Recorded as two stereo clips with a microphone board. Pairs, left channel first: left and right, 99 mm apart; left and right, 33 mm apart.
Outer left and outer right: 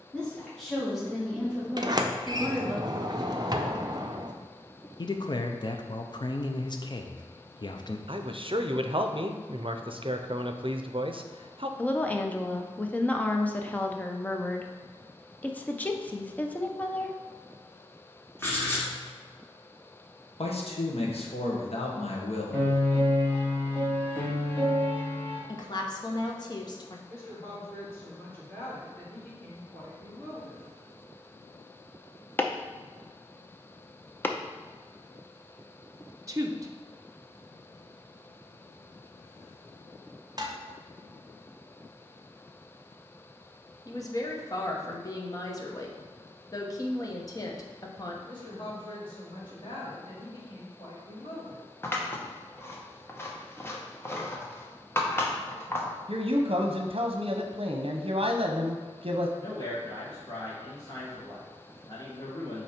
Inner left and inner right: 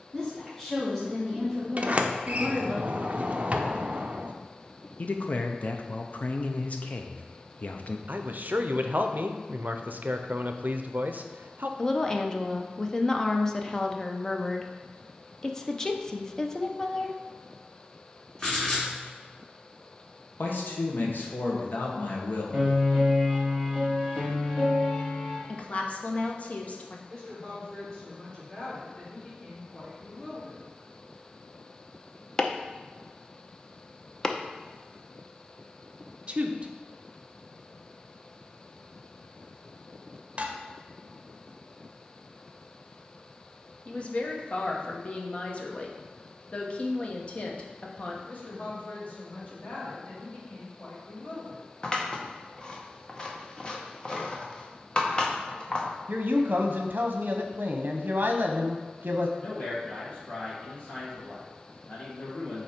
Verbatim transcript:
This fact shows that in the infant womb, they are developing. He declared that while praying in his cave, he often. I was sure you would help me, remarked the Scarecrow in a pleased voice. Help. Little Angela, within the arms that held her, murmured, "It's the gypsies, isn't it, Mother?" Twice two makes four without my will. And collapsible now too. Mister Bob read so much about it that he became quite bewildered. Toot. He was very far from being miserly, though keenly intent upon. Mister Bob read so much about it that he became quite bewildered. Here you comes and tells me of it plain, and here I let him give a. Nowhere could I descry any signs of life, not even the ruins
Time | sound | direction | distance
0.1 | a woman speaking | 10° left (ahead or behind) | 1.9 m
1.8 | a sliding door | 40° right (ahead or behind) | 0.5 m
5.0 | a man speaking | 45° left (ahead or behind) | 0.6 m
8.1 | a man speaking | 55° right (ahead or behind) | 0.5 m
11.8 | a woman speaking | 15° left (ahead or behind) | 0.7 m
18.4 | writing | 20° left (ahead or behind) | 1.6 m
20.4 | a man speaking | 75° left (ahead or behind) | 1.3 m
22.5 | a piano | 15° left (ahead or behind) | 1.8 m
25.5 | a woman speaking | 45° left (ahead or behind) | 1.0 m
27.1 | a woman speaking | 25° left (ahead or behind) | 3 m
32.4 | chopping | 20° left (ahead or behind) | 0.6 m
36.3 | a woman speaking | 35° right (ahead or behind) | 0.6 m
40.4 | dishes clattering | 40° right (ahead or behind) | 0.7 m
43.9 | a woman speaking | 35° left (ahead or behind) | 1.0 m
48.3 | a woman speaking | 50° left (ahead or behind) | 3 m
51.8 | scissors | 25° left (ahead or behind) | 0.8 m
56.1 | a man speaking | 65° right (ahead or behind) | 0.6 m
59.4 | a man speaking | 40° left (ahead or behind) | 1.6 m